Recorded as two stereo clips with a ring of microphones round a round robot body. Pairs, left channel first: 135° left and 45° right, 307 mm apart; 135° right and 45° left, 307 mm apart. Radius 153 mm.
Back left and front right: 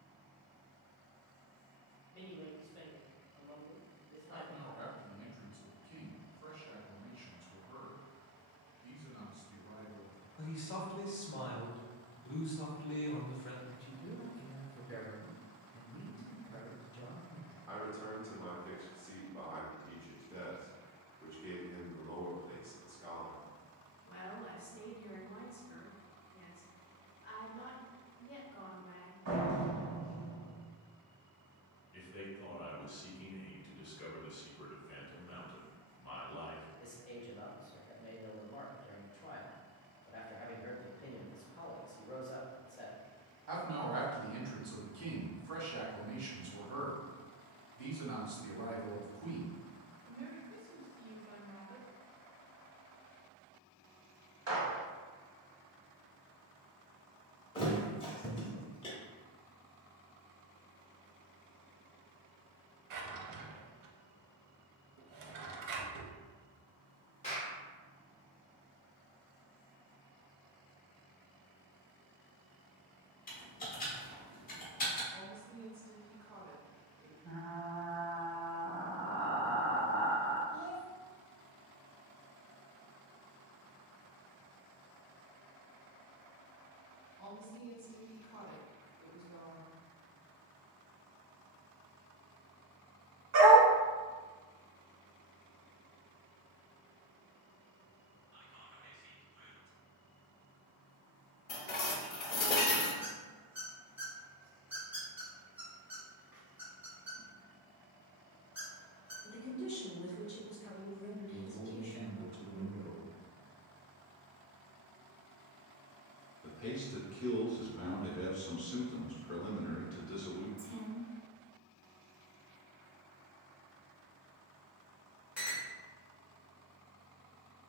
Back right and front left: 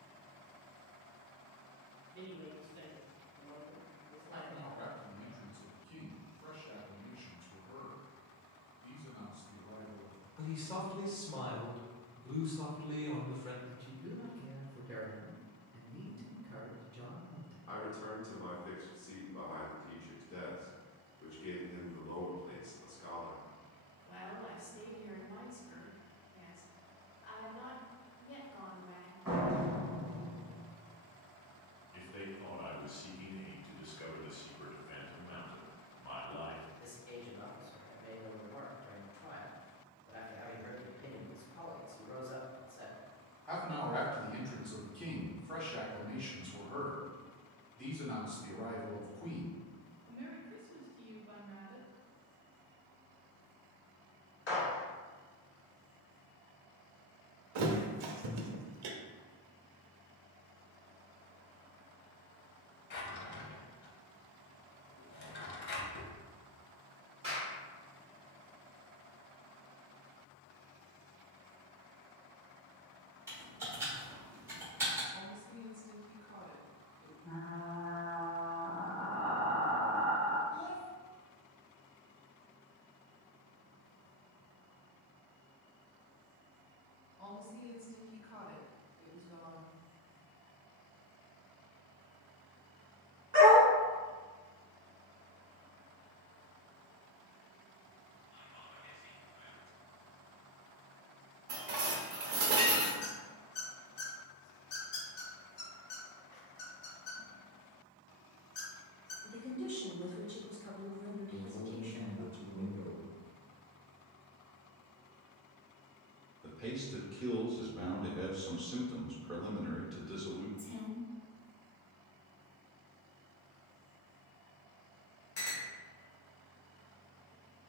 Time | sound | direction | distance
2.1 | a man speaking | 65° left | 1.0 m
4.3 | a man speaking | 75° right | 1.7 m
10.4 | a man speaking | 160° left | 0.9 m
13.6 | a man speaking | 70° left | 1.3 m
17.7 | a man speaking | 115° right | 0.9 m
24.0 | a woman speaking | 170° right | 1.2 m
29.2 | a door slam | 35° right | 1.4 m
31.9 | a man speaking | 175° right | 1.3 m
36.8 | a man speaking | 175° right | 1.0 m
43.5 | a man speaking | 50° right | 1.7 m
50.1 | a woman speaking | 15° right | 0.8 m
54.5 | a gunshot | 80° right | 1.6 m
57.5 | a thud | 60° left | 0.5 m
62.9 | a drawer | 75° right | 0.6 m
67.2 | a clap | 90° left | 1.1 m
73.3 | typing on a keyboard | 120° left | 1.1 m
75.1 | a woman speaking | 30° left | 1.0 m
77.2 | frying | 55° right | 1.3 m
80.5 | a child speaking | 85° right | 1.5 m
87.2 | a woman speaking | 50° right | 1.7 m
93.3 | a dog barking | 30° right | 1.3 m
98.3 | whispering | 70° right | 1.0 m
101.5 | dishes clattering | 85° left | 0.7 m
103.0 | a squeak | 130° right | 0.9 m
109.2 | a woman speaking | 155° left | 1.1 m
111.3 | a man speaking | 35° right | 1.3 m
116.4 | a man speaking | 135° left | 1.0 m
120.6 | a woman speaking | 40° right | 1.7 m
125.4 | a clink | 130° right | 0.9 m